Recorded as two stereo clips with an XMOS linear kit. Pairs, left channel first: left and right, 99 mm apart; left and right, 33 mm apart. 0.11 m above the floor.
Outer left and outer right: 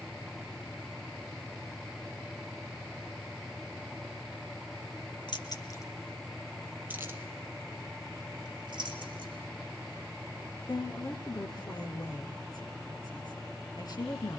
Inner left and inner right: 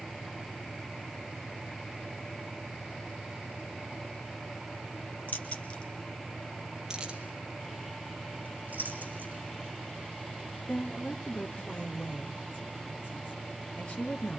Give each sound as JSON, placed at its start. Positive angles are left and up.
{"t": 5.3, "sound": "keys jangling", "side_deg": 50, "distance_m": 2.0}
{"t": 10.7, "sound": "a woman speaking", "side_deg": 45, "distance_m": 2.0}